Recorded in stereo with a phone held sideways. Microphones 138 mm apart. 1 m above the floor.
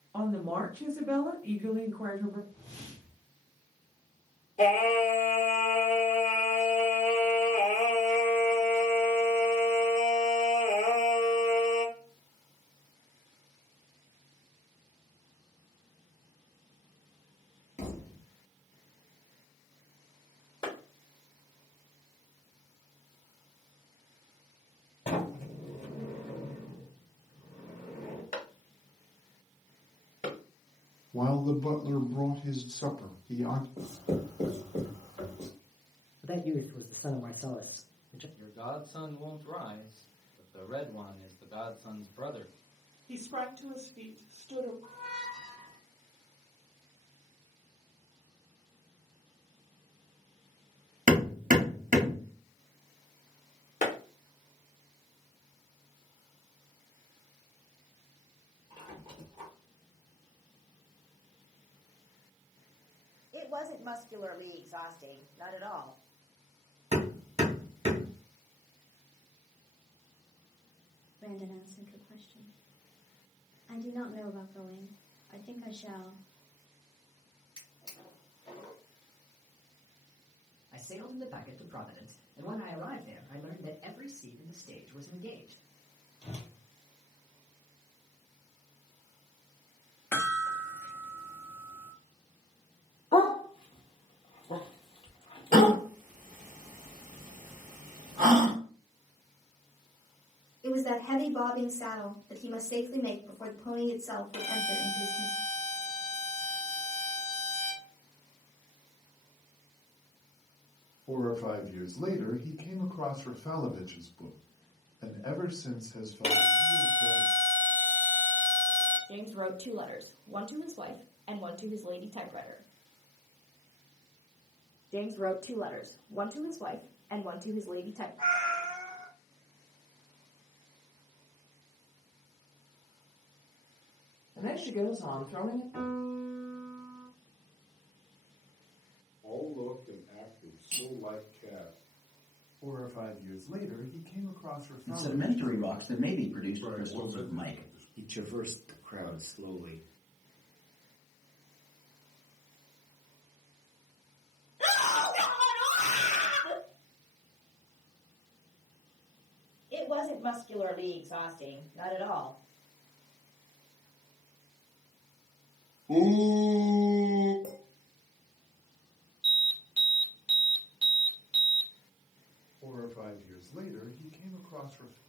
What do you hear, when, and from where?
0.1 s a woman speaking: 15° right (ahead or behind), 0.7 m
2.5 s a whoosh: 25° left (ahead or behind), 1.1 m
4.6 s singing: 65° left (ahead or behind), 1.0 m
17.8 s a thud: 60° left (ahead or behind), 0.7 m
20.6 s a clap: 30° left (ahead or behind), 1.2 m
25.1 s a sliding door: 65° left (ahead or behind), 1.2 m
28.3 s a clap: 75° left (ahead or behind), 1.2 m
31.1 s a man speaking: 30° left (ahead or behind), 0.7 m
33.8 s writing: 50° right (ahead or behind), 1.2 m
36.2 s a man speaking: 10° left (ahead or behind), 0.6 m
38.4 s a man speaking: 30° left (ahead or behind), 0.6 m
43.1 s a woman speaking: 50° right (ahead or behind), 0.8 m
44.8 s a squeak: 45° right (ahead or behind), 1.0 m
51.1 s hammering: 75° right (ahead or behind), 1.0 m
53.8 s a clap: 65° left (ahead or behind), 1.0 m
58.7 s a squeak: 35° right (ahead or behind), 1.2 m
63.3 s a woman speaking: 25° right (ahead or behind), 0.5 m
66.9 s hammering: 45° right (ahead or behind), 1.2 m
71.2 s a woman speaking: 5° left (ahead or behind), 0.9 m
77.6 s a drawer: 30° left (ahead or behind), 1.3 m
80.7 s a man speaking: 25° right (ahead or behind), 0.7 m
86.2 s a whoosh: 50° left (ahead or behind), 0.9 m
90.1 s a chime: 15° left (ahead or behind), 0.7 m
93.1 s a dog barking: 40° left (ahead or behind), 0.7 m
95.5 s a gasp: 65° right (ahead or behind), 0.9 m
100.6 s a woman speaking: 25° left (ahead or behind), 1.4 m
104.3 s a violin: 45° left (ahead or behind), 0.6 m
111.1 s a man speaking: 25° left (ahead or behind), 0.9 m
116.2 s a violin: 55° left (ahead or behind), 0.5 m
119.1 s a woman speaking: 45° right (ahead or behind), 0.5 m
124.9 s a woman speaking: 20° left (ahead or behind), 0.6 m
128.2 s a cat meowing: 40° left (ahead or behind), 1.3 m
134.4 s a woman speaking: 30° left (ahead or behind), 0.7 m
135.7 s a piano: 15° right (ahead or behind), 1.1 m
139.2 s a man speaking: 55° left (ahead or behind), 1.0 m
140.7 s cutlery clinking: 70° right (ahead or behind), 0.7 m
142.6 s a man speaking: 20° right (ahead or behind), 1.0 m
144.9 s a man speaking: 25° left (ahead or behind), 1.6 m
146.6 s a man speaking: 20° right (ahead or behind), 0.7 m
148.0 s a man speaking: 70° right (ahead or behind), 0.7 m
154.6 s a scream: 60° left (ahead or behind), 0.6 m
159.7 s a woman speaking: 50° left (ahead or behind), 1.2 m
165.9 s a shout: 55° right (ahead or behind), 1.3 m
167.4 s a clink: 60° left (ahead or behind), 0.5 m
169.2 s an alarm: 45° right (ahead or behind), 1.0 m
172.6 s a man speaking: 5° right (ahead or behind), 0.8 m